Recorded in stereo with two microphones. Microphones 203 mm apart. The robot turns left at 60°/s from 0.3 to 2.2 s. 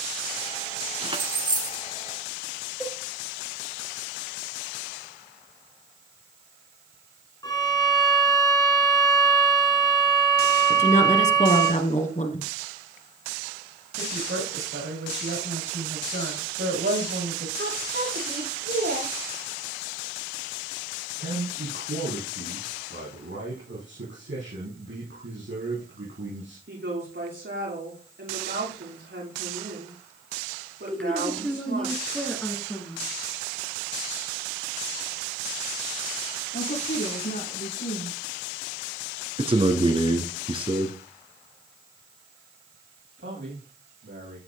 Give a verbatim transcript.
Do not let us quarrel about an old woman. If you burnt this butter, which you ought not to have done, for it was one of the... How perfectly clear! Can equality, by the right of succession, be preserved between... He goes by saddle, and the mountains hem him in. But now he's smart. Uncle Peter is not to be seen. It's an ugly name, he said. Tommy, Mary.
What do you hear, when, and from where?
1.0 s keys jangling: 25° right (ahead or behind), 0.8 m; by 1.8 s 15° right (ahead or behind), 0.8 m
2.8 s a cowbell: 5° right (ahead or behind), 1.3 m
7.4 s a violin: 20° left (ahead or behind), 1.4 m
10.7 s a woman speaking: 40° left (ahead or behind), 1.4 m
14.0 s a woman speaking: 70° right (ahead or behind), 4 m
17.6 s a woman speaking: 70° right (ahead or behind), 7.5 m
21.2 s a man speaking: 70° right (ahead or behind), 5 m
26.7 s a woman speaking: 70° right (ahead or behind), 8 m
30.9 s a woman speaking: 5° left (ahead or behind), 1.6 m
36.5 s a woman speaking: 65° left (ahead or behind), 4.5 m
39.4 s a man speaking: 25° right (ahead or behind), 1.4 m
43.2 s a man speaking: 70° right (ahead or behind), 6 m